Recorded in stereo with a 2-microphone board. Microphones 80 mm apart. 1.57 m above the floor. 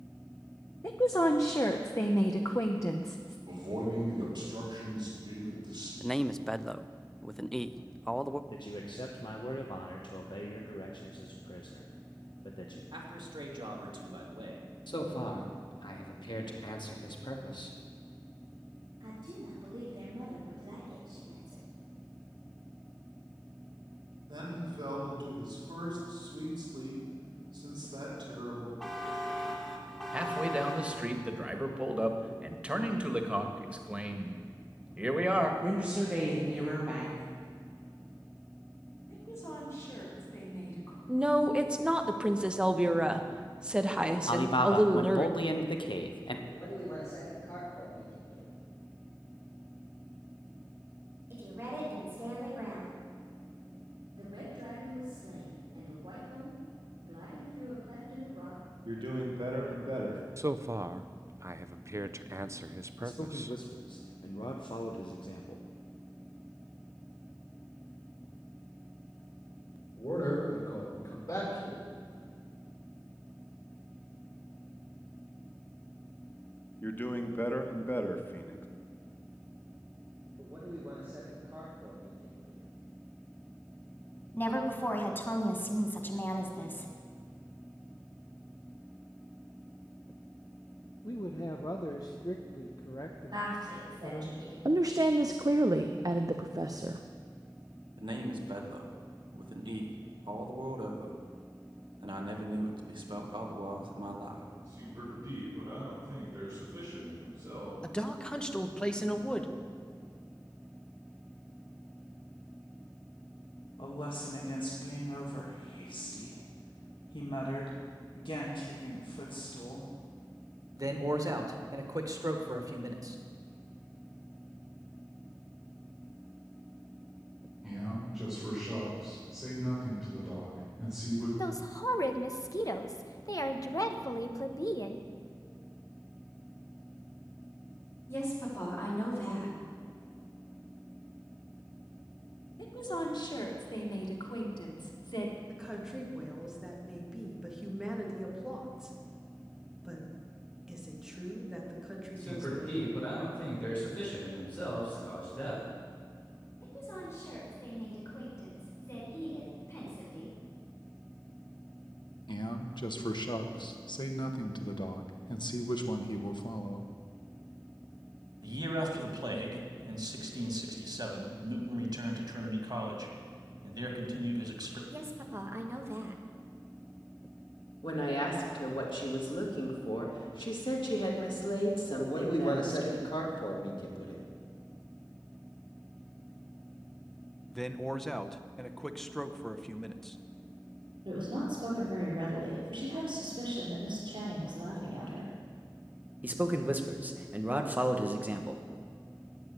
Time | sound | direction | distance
0.8 | a woman speaking | 40° left (ahead or behind) | 0.8 m
3.5 | a man speaking | 75° right (ahead or behind) | 4.5 m
6.0 | a man speaking | 5° left (ahead or behind) | 0.5 m
8.5 | a man speaking | 70° left (ahead or behind) | 1.1 m
12.9 | a man speaking | 85° right | 2.5 m
14.9 | a man speaking | 70° left (ahead or behind) | 2 m
19.0 | a woman speaking | 65° right (ahead or behind) | 2.5 m
24.3 | a man speaking | 75° right (ahead or behind) | 4.5 m
28.8 | a buzzer | 5° left (ahead or behind) | 1.6 m
30.1 | a man speaking | 15° right (ahead or behind) | 1.5 m
35.6 | a woman speaking | 15° right (ahead or behind) | 2 m
39.1 | a woman speaking | 35° left (ahead or behind) | 5 m
41.1 | a woman speaking | 15° right (ahead or behind) | 1.0 m
44.3 | a man speaking | 80° left | 1.1 m
46.5 | a man speaking | 35° left (ahead or behind) | 6 m
51.3 | a woman speaking | 30° right (ahead or behind) | 5.5 m
54.1 | a woman speaking | 80° right | 3.5 m
58.9 | a man speaking | 85° right | 1.8 m
60.4 | a man speaking | 35° right (ahead or behind) | 0.6 m
63.0 | a man speaking | 75° left (ahead or behind) | 1.1 m
70.0 | a man speaking | 40° left (ahead or behind) | 6.5 m
76.8 | a man speaking | 25° left (ahead or behind) | 1.2 m
80.4 | a man speaking | 30° right (ahead or behind) | 2 m
84.3 | a woman speaking | 25° left (ahead or behind) | 1.7 m
91.0 | a man speaking | 50° left (ahead or behind) | 0.9 m
93.3 | a woman speaking | 60° right (ahead or behind) | 7 m
94.7 | a woman speaking | 50° right (ahead or behind) | 0.6 m
98.0 | a man speaking | 80° right | 1.8 m
104.6 | a man speaking | 35° right (ahead or behind) | 7 m
107.8 | a man speaking | 10° left (ahead or behind) | 1.2 m
113.8 | a woman speaking | 85° left | 2.0 m
120.8 | a man speaking | 45° right (ahead or behind) | 1.7 m
127.6 | a man speaking | 5° right (ahead or behind) | 5 m
131.4 | a woman speaking | 45° left (ahead or behind) | 1.1 m
138.1 | a woman speaking | 30° left (ahead or behind) | 4 m
142.6 | a woman speaking | 65° left (ahead or behind) | 2.5 m
145.5 | a woman speaking | 5° right (ahead or behind) | 2.5 m
152.1 | a man speaking | 20° left (ahead or behind) | 6.5 m
156.6 | a woman speaking | 35° left (ahead or behind) | 5 m
162.3 | a man speaking | 70° left (ahead or behind) | 1.3 m
168.4 | a man speaking | 55° right (ahead or behind) | 2.5 m
174.9 | a woman speaking | 35° right (ahead or behind) | 1.6 m
177.8 | a woman speaking | 85° left | 3 m
182.0 | a man speaking | 70° left (ahead or behind) | 2.5 m
187.5 | a man speaking | 5° left (ahead or behind) | 0.8 m
191.1 | a woman speaking | 80° right | 5.5 m
196.2 | a man speaking | 20° right (ahead or behind) | 1.3 m